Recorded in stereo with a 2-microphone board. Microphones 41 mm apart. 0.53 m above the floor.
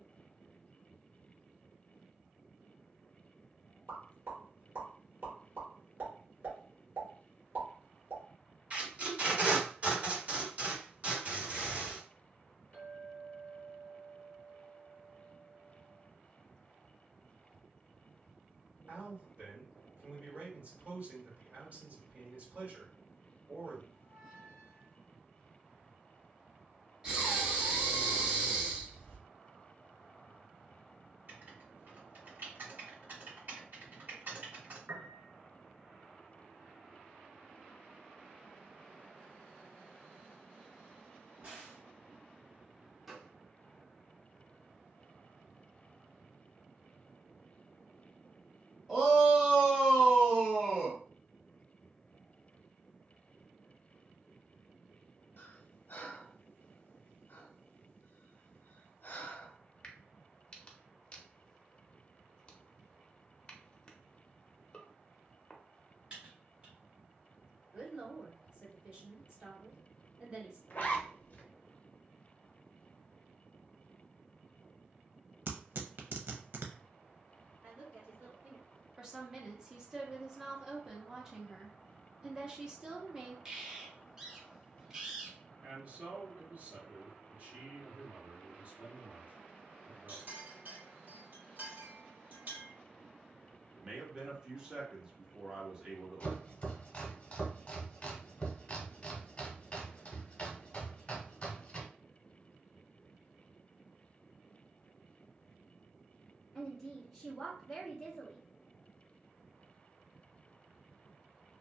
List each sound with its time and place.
3.9 s a pop: 65° right (ahead or behind), 1.5 m
8.7 s tape being pulled: 40° right (ahead or behind), 1.9 m
12.7 s a clink: 60° right (ahead or behind), 1.6 m
18.9 s a man speaking: 45° right (ahead or behind), 1.8 m
23.9 s a squeak: 75° right (ahead or behind), 1.5 m
27.0 s breathing: 20° right (ahead or behind), 1.5 m
31.3 s writing: 55° right (ahead or behind), 1.8 m
34.9 s a piano: 70° right (ahead or behind), 0.9 m
41.4 s a crack: 35° right (ahead or behind), 1.1 m
43.1 s a gunshot: 5° right (ahead or behind), 0.6 m
48.9 s a shout: 15° right (ahead or behind), 1.2 m
55.4 s breathing: 65° left (ahead or behind), 0.6 m
59.8 s a crack: 25° left (ahead or behind), 0.6 m
66.1 s typing on a keyboard: 35° right (ahead or behind), 1.5 m
67.7 s a woman speaking: 25° right (ahead or behind), 1.6 m
70.7 s a zipper: 45° left (ahead or behind), 0.6 m
75.5 s tearing paper: 65° right (ahead or behind), 0.5 m
77.6 s a woman speaking: 40° right (ahead or behind), 1.0 m
79.0 s a woman speaking: 15° right (ahead or behind), 0.7 m
83.5 s a bird: 15° right (ahead or behind), 0.7 m
85.6 s a man speaking: 40° right (ahead or behind), 1.6 m
90.1 s a clink: 55° right (ahead or behind), 1.5 m
93.8 s a man speaking: 20° right (ahead or behind), 0.8 m
96.2 s chopping: 35° left (ahead or behind), 0.9 m
106.5 s a woman speaking: 5° left (ahead or behind), 0.7 m